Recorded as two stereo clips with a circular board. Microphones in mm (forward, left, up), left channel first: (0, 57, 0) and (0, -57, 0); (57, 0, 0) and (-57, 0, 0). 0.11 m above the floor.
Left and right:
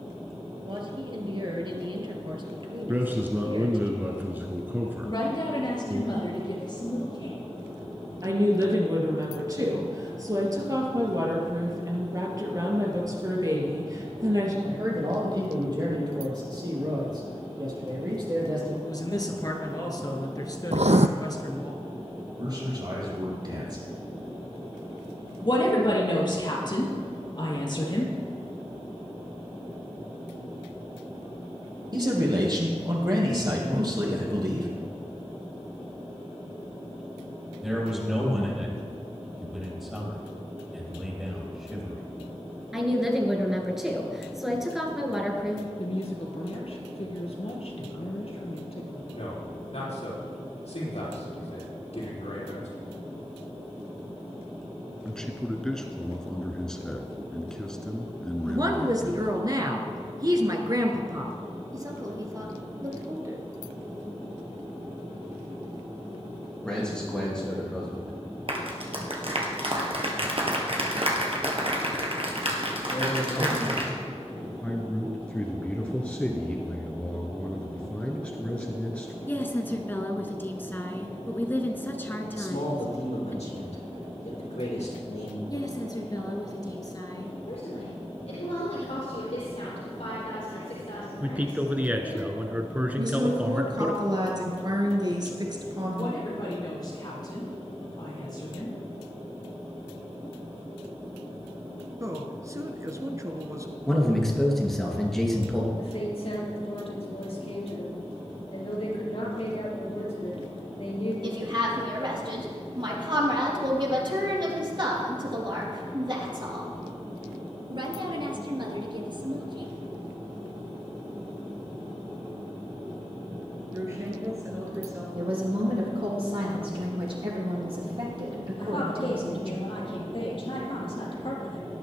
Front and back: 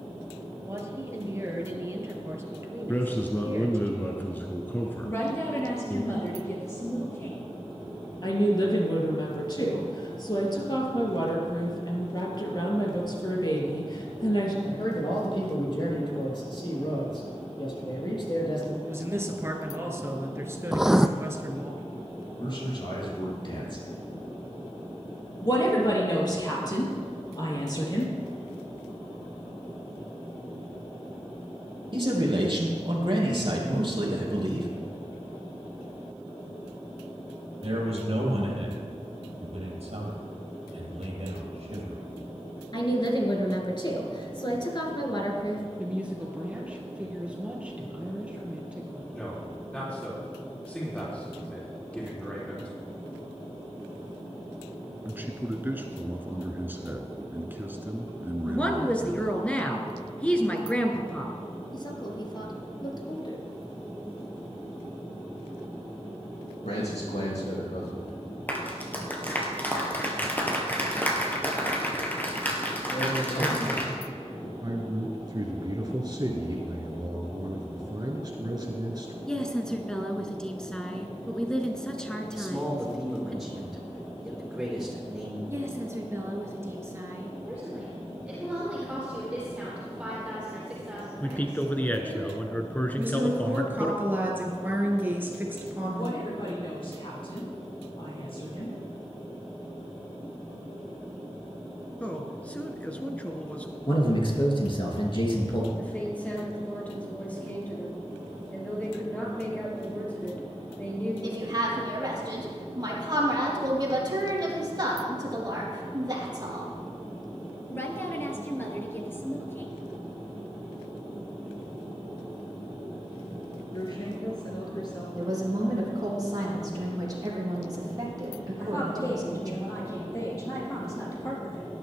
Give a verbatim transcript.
What he endured in the intercourse between rest is not limited by physical comfort. Run down and ask your mother to give us a little cake. I knew Living would remember too, so I took off my waterproof and wrapped it around my books for a baby. Then I heard that all the people who journeyed towards the sea roads yesterday reached their destination. It was in this apartment also that there stood against the western wall. Mercer's eyes were dancing. What everybody knows, Captain, I answered him. He's a relation on Granny's side mostly, I believe. There was no one in it. We went inside and lay down shivering. I knew Living would remember too, so I took off my waterproof. The musical branch figures much in Irish romantic. No, not so. Sing fast, giving great notes. And she put a dishcloth under his head and kissed him and ran. One was the Earl now. He's my grandpapa. His uncle, he thought, looked older. Francis glanced at her husband. I rode through the beautiful city along one of the finest residents. Yes, answered Bella with a deep sigh. But we live in such hard times. Small but evil consent, yet the greatest name. Yes, answered Bella with a deep sigh. It will only cost you a discount of five thousand, six thousand. We peeked over the edge, though, and heard Pershing tell the farmer to put a lad's inquiring gaze fixed upon him. What everybody knows, Captain, I answered him. Oh, soon as one trouble was. One of them exposed himself, and Jason pulled. The faint sound of Morton's voice came to them, and though they could not make out the words of it, they knew. If you have me arrested, my comrades will give a turn of his thumb to the lark. That's all. Run down and ask your mother to give us some little cake. There was a moment of cold silence during which everyone was affected, according to his nature. I can't page, and I promise not to part with it.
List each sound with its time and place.
0.6 s a woman speaking: 120° right, 2 m
2.9 s a man speaking: 45° right, 1.1 m
5.0 s a woman speaking: 60° left, 1.7 m
8.2 s a woman speaking: 40° right, 2.5 m
14.6 s a man speaking: 40° right, 3.5 m
18.8 s a man speaking: 125° left, 1.5 m
20.7 s writing: 95° right, 0.6 m
22.4 s a man speaking: 40° right, 4 m
25.4 s a woman speaking: 50° left, 3 m
31.9 s a man speaking: 140° right, 3.5 m
37.6 s a man speaking: 175° right, 3.5 m
42.7 s a woman speaking: 5° right, 2.0 m
45.8 s a woman speaking: 100° left, 2.5 m
49.1 s a man speaking: 80° left, 5 m
55.0 s a man speaking: 165° left, 1.1 m
58.5 s a woman speaking: 70° right, 1.3 m
61.7 s a woman speaking: 40° right, 1.8 m
66.7 s a man speaking: 5° left, 5 m
68.5 s a clap: 70° right, 2 m
72.9 s a man speaking: 35° left, 4.5 m
74.6 s a man speaking: 160° left, 1.4 m
79.3 s a woman speaking: 70° left, 1.1 m
82.4 s a man speaking: 90° left, 4 m
85.5 s a woman speaking: 125° left, 2 m
87.5 s a woman speaking: 100° left, 3.5 m
91.2 s a man speaking: 45° right, 1.1 m
93.0 s a woman speaking: 115° right, 1.9 m
95.9 s a woman speaking: 40° left, 4.5 m
102.0 s a man speaking: 65° right, 1.2 m
103.9 s a man speaking: 5° left, 2.5 m
105.8 s a woman speaking: 75° left, 3.5 m
111.2 s a woman speaking: 130° right, 3.5 m
117.7 s a woman speaking: 65° right, 1.9 m
123.7 s a woman speaking: 35° right, 1.7 m
125.2 s a woman speaking: 125° right, 4.5 m
128.6 s a woman speaking: 60° left, 3.5 m